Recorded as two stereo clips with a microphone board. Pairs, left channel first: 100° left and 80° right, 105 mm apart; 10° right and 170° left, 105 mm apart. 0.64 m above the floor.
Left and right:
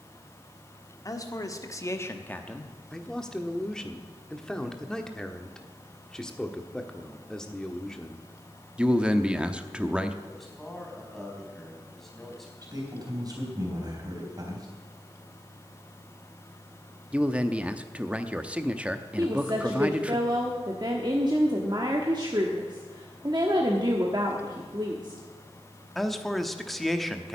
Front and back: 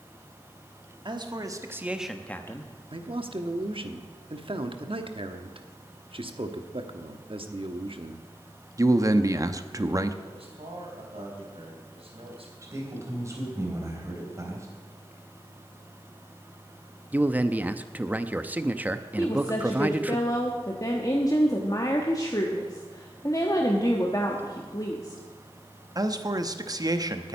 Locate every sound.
1.1 s a man speaking: 145° left, 1.4 m; by 2.7 s 20° left, 1.1 m
2.9 s a man speaking: 175° right, 1.1 m
8.8 s a man speaking: 155° right, 0.8 m
10.2 s a man speaking: 170° right, 3.5 m
12.6 s a man speaking: 130° right, 3.5 m
17.1 s a man speaking: 140° right, 0.6 m
19.2 s a woman speaking: 55° right, 1.2 m
25.9 s a man speaking: 175° right, 0.8 m